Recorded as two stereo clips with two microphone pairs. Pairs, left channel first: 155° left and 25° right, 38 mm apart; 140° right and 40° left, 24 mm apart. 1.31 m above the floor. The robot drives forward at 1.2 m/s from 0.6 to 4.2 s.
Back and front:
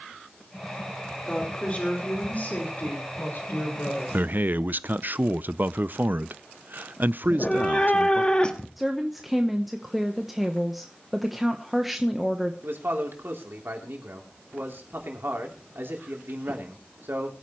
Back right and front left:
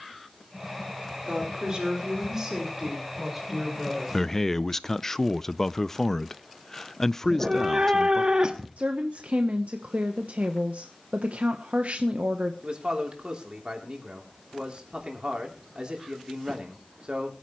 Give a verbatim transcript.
God preserve you in safety, most dear brother. Her hair was cut short above her forehead, and frizzed out. And... Servants came in to clear the tables, but the Count harshly ordered. He was followed closely by the Negro, who was puffing hard, as if he had been running. So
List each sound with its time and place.
1.3 s a woman speaking: 90° left, 4.5 m; by 4.0 s 125° left, 5.5 m
4.1 s a man speaking: 60° right, 0.5 m; by 8.2 s 65° right, 0.5 m
7.2 s a cat meowing: 90° left, 1.2 m
8.8 s a woman speaking: 60° left, 1.0 m
12.6 s a man speaking: 10° right, 3.5 m